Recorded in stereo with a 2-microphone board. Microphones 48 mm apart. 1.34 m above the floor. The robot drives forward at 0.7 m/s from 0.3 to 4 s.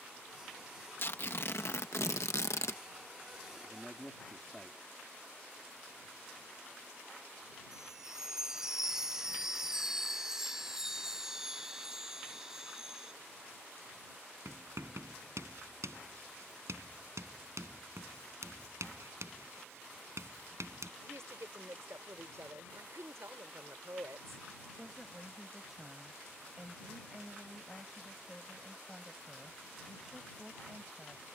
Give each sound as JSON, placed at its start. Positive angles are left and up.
{"t": 1.0, "sound": "tearing paper", "side_deg": 50}
{"t": 3.5, "sound": "a man speaking", "side_deg": 0}
{"t": 7.7, "sound": "a chime", "side_deg": -10}
{"t": 14.4, "sound": "writing", "side_deg": -80}
{"t": 21.0, "sound": "a woman speaking", "side_deg": -80}
{"t": 24.8, "sound": "a woman speaking", "side_deg": -5}